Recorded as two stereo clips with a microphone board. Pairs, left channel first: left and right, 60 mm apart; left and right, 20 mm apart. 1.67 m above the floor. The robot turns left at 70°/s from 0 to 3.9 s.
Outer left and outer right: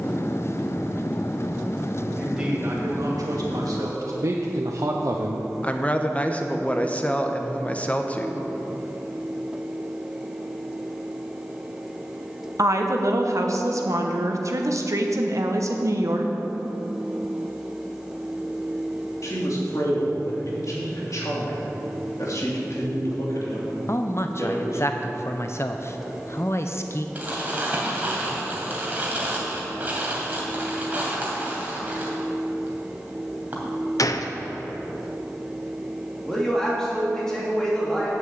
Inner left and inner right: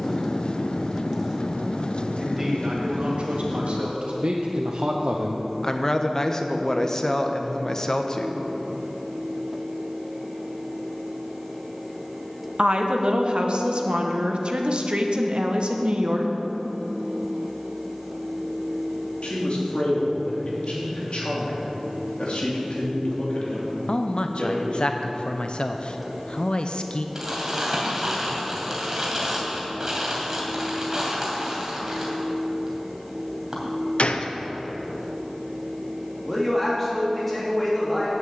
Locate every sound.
2.2 s a man speaking: straight ahead, 2.5 m; by 4.1 s 120° right, 2.5 m
4.2 s a man speaking: 55° right (ahead or behind), 0.8 m
5.6 s a woman speaking: 25° left (ahead or behind), 0.9 m
12.6 s a woman speaking: 55° right (ahead or behind), 1.2 m
19.2 s a man speaking: 60° left (ahead or behind), 3 m
23.9 s a man speaking: 50° left (ahead or behind), 0.5 m
27.1 s crumpling: 25° right (ahead or behind), 2.5 m
34.0 s a gunshot: 70° left (ahead or behind), 0.6 m
36.2 s a man speaking: 10° left (ahead or behind), 3.5 m